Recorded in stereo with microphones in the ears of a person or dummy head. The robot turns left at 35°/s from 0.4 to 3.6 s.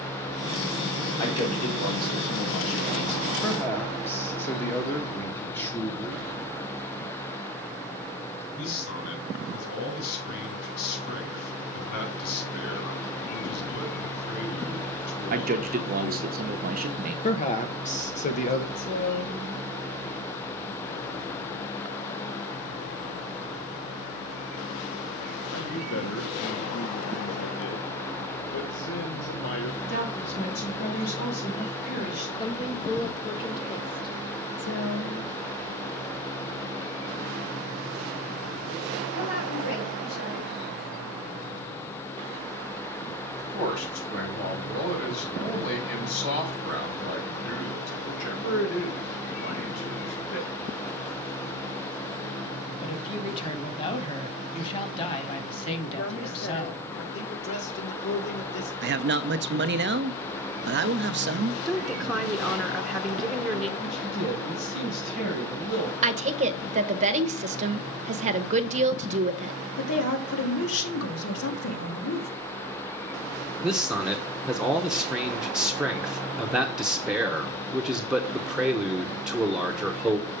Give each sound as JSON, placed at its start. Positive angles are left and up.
{"t": 1.2, "sound": "a man speaking", "azimuth_deg": 155, "distance_m": 3.5}
{"t": 3.4, "sound": "a man speaking", "side_deg": 10, "distance_m": 1.4}
{"t": 8.6, "sound": "a man speaking", "side_deg": 55, "distance_m": 4.5}
{"t": 15.3, "sound": "a man speaking", "side_deg": -40, "distance_m": 0.8}
{"t": 17.2, "sound": "a man speaking", "side_deg": 40, "distance_m": 1.0}
{"t": 18.8, "sound": "a woman speaking", "side_deg": 70, "distance_m": 5.0}
{"t": 25.5, "sound": "a man speaking", "side_deg": 65, "distance_m": 0.9}
{"t": 29.8, "sound": "a woman speaking", "side_deg": 55, "distance_m": 2.5}
{"t": 32.4, "sound": "a woman speaking", "side_deg": 25, "distance_m": 1.0}
{"t": 34.6, "sound": "a woman speaking", "side_deg": 60, "distance_m": 1.2}
{"t": 39.1, "sound": "a woman speaking", "side_deg": 85, "distance_m": 3.0}
{"t": 43.4, "sound": "a man speaking", "side_deg": 80, "distance_m": 5.0}
{"t": 48.0, "sound": "a man speaking", "side_deg": 70, "distance_m": 3.0}
{"t": 52.8, "sound": "a woman speaking", "side_deg": 30, "distance_m": 1.6}
{"t": 55.8, "sound": "a woman speaking", "side_deg": 60, "distance_m": 1.9}
{"t": 57.1, "sound": "a man speaking", "side_deg": 65, "distance_m": 3.0}
{"t": 58.8, "sound": "a man speaking", "side_deg": -50, "distance_m": 0.6}
{"t": 61.6, "sound": "a woman speaking", "side_deg": 0, "distance_m": 0.8}
{"t": 63.8, "sound": "a man speaking", "side_deg": 75, "distance_m": 4.0}
{"t": 66.0, "sound": "a woman speaking", "side_deg": -40, "distance_m": 0.8}
{"t": 69.8, "sound": "a woman speaking", "side_deg": 80, "distance_m": 1.8}
{"t": 73.6, "sound": "a man speaking", "side_deg": -5, "distance_m": 0.8}